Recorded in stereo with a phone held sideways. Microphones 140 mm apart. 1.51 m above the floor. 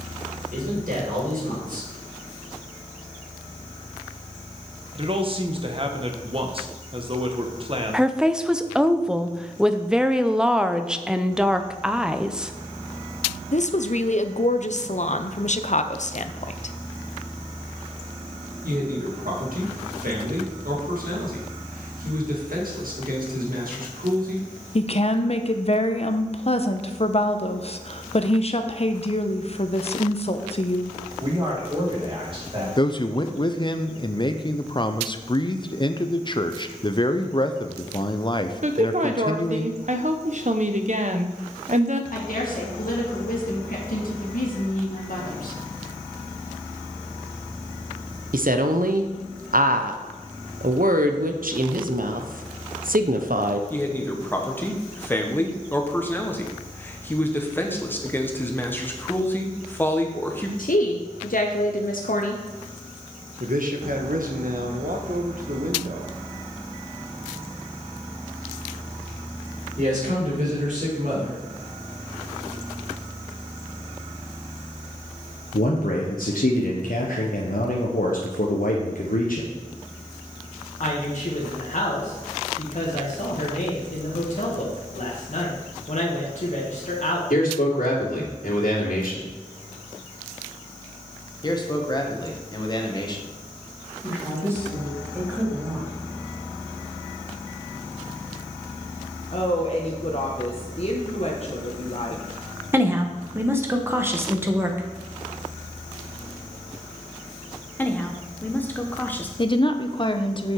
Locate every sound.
0.5 s a man speaking: 85° right, 5 m
5.0 s a man speaking: 40° right (ahead or behind), 1.1 m
7.9 s a woman speaking: 5° right (ahead or behind), 0.6 m
13.5 s a woman speaking: 55° left (ahead or behind), 0.5 m
18.6 s a man speaking: 85° right, 2 m
24.8 s a woman speaking: 45° left (ahead or behind), 0.7 m
31.2 s a man speaking: 40° right (ahead or behind), 4.5 m
32.8 s a man speaking: 35° left (ahead or behind), 0.6 m
38.6 s a woman speaking: 60° right (ahead or behind), 0.8 m
42.1 s a woman speaking: 80° left, 2.0 m
48.3 s a woman speaking: 80° right, 0.7 m
53.7 s a man speaking: 15° left (ahead or behind), 1.2 m
60.6 s a woman speaking: 70° left (ahead or behind), 0.7 m
63.4 s a man speaking: 75° right (ahead or behind), 1.1 m
69.8 s a man speaking: 65° right (ahead or behind), 3.5 m
75.5 s a man speaking: 75° left (ahead or behind), 1.0 m
80.8 s a woman speaking: 55° left (ahead or behind), 1.7 m
87.3 s a man speaking: 75° left (ahead or behind), 3 m
91.4 s a man speaking: 30° left (ahead or behind), 1.5 m
94.0 s a woman speaking: 20° right (ahead or behind), 3.5 m
99.3 s a woman speaking: 45° left (ahead or behind), 1.1 m
102.7 s a woman speaking: 15° right (ahead or behind), 1.0 m
107.8 s a woman speaking: 15° left (ahead or behind), 1.1 m
109.4 s a woman speaking: 35° left (ahead or behind), 0.7 m